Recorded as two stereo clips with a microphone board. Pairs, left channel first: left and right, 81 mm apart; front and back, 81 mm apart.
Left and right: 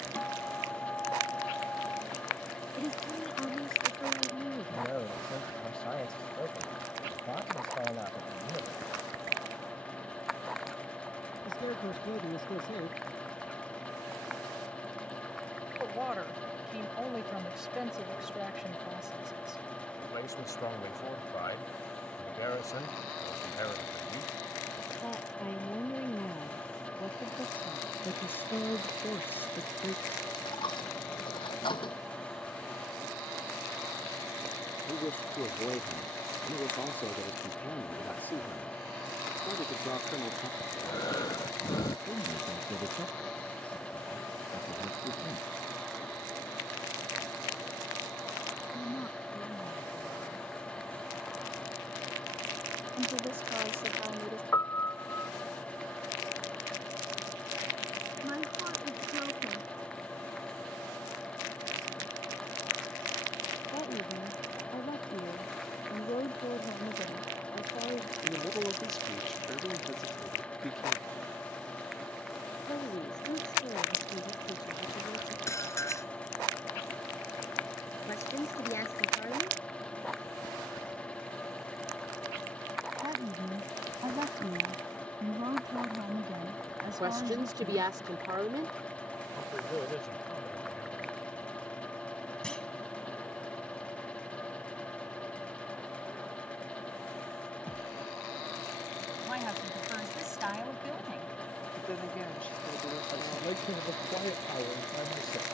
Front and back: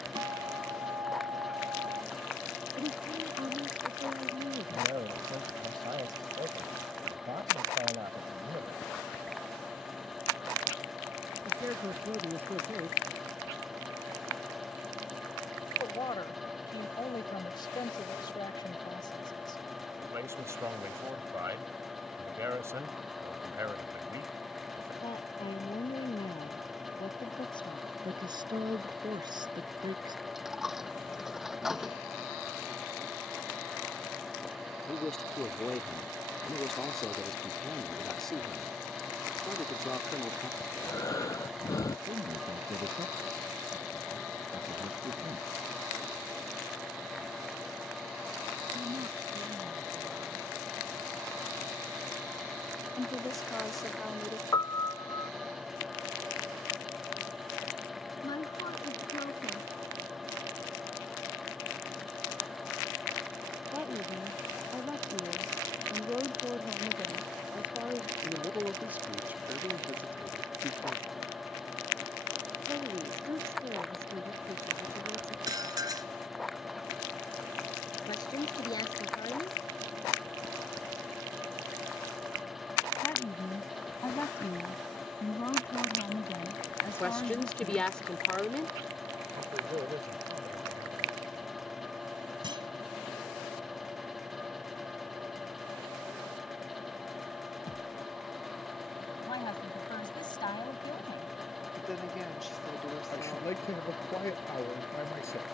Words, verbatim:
Anytime I meet people like you who know that personal science is working, my confidence stand up immediately. The spiritual smoothie is good too. But water, came only from extensive extraction processes. The place was strongly fortified, and the garrison, though comparatively weak, But I wonder now, what could the stop the distilled bliss the troops felt? He wished to avoid him, and he wished also that his companion did not see him. It started to draw Colonel Templeton. Whom do you think did it get there? A car? What did make you think? Do not blame me, Lord. And for this cause shalt thou meet a... My heart is broken. That evening, I left Ewell and rode toward home again. I paused in the middle of my speech, barely hesitated before him. Eloise, don't stare at a stupid creature with the words of... Questions to be asked of Harley? That evening, I left Ewell and rode toward home again. As Questions to be asked in Parliament? Uncle Wood isn't commenting on anything. My husband prefers this style of building. But then again, she's got to do her I select kind of a quiet hour by myself.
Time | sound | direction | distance
0.1 | a guitar | 160° left | ?
2.8 | a woman speaking | 175° left | ?
4.7 | a man speaking | 165° left | ?
11.4 | a man speaking | 115° left | ?
15.8 | a woman speaking | 10° right | ?
20.0 | a man speaking | 130° left | ?
25.0 | a woman speaking | 20° left | ?
28.0 | a woman speaking | 155° left | ?
30.2 | a dropped coin | 95° left | ?
34.9 | a man speaking | 80° left | ?
40.6 | breathing | 45° left | ?
42.1 | a man speaking | 160° left | ?
48.7 | a woman speaking | 160° left | ?
53.0 | a woman speaking | 85° right | ?
54.5 | a piano | 35° left | ?
58.2 | a woman speaking | 25° right | ?
63.7 | a woman speaking | 110° left | ?
68.2 | a man speaking | 160° left | ?
72.7 | a woman speaking | 125° left | ?
75.5 | dishes clattering | 140° left | ?
78.1 | a woman speaking | 35° left | ?
83.0 | a woman speaking | 60° right | ?
87.0 | a woman speaking | 75° right | ?
89.3 | a man speaking | 170° left | ?
92.4 | a clunk | 170° left | ?
97.7 | a thud | 25° right | ?
99.2 | a woman speaking | 5° right | ?
101.8 | a woman speaking | 95° left | ?
103.1 | a man speaking | 55° left | ?